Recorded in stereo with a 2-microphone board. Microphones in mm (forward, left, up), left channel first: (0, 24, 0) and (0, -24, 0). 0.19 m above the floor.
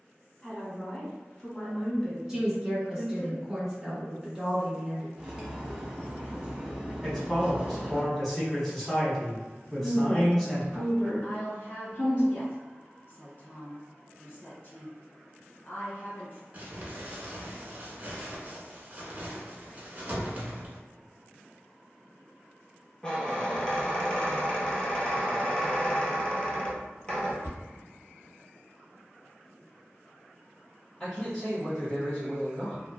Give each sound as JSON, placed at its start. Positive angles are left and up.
{"t": 0.4, "sound": "a woman speaking", "side_deg": 10, "distance_m": 1.1}
{"t": 2.3, "sound": "a woman speaking", "side_deg": -10, "distance_m": 1.5}
{"t": 5.2, "sound": "cutlery clinking", "side_deg": -20, "distance_m": 0.7}
{"t": 7.0, "sound": "a man speaking", "side_deg": 0, "distance_m": 1.1}
{"t": 9.8, "sound": "a woman speaking", "side_deg": 35, "distance_m": 1.8}
{"t": 11.2, "sound": "a woman speaking", "side_deg": 45, "distance_m": 1.7}
{"t": 16.5, "sound": "crumpling", "side_deg": -35, "distance_m": 0.8}
{"t": 23.0, "sound": "a squeak", "side_deg": 20, "distance_m": 0.9}
{"t": 27.4, "sound": "a thud", "side_deg": 40, "distance_m": 1.0}
{"t": 31.0, "sound": "a man speaking", "side_deg": 15, "distance_m": 1.2}